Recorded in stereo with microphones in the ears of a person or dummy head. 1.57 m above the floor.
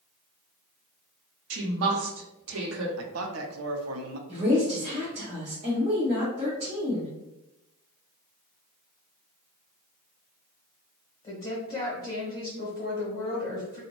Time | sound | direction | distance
1.5 | a woman speaking | 75° right (ahead or behind) | 0.8 m
3.0 | a man speaking | 85° right | 0.6 m
4.3 | a woman speaking | 35° right (ahead or behind) | 1.0 m
11.2 | a woman speaking | 20° left (ahead or behind) | 1.3 m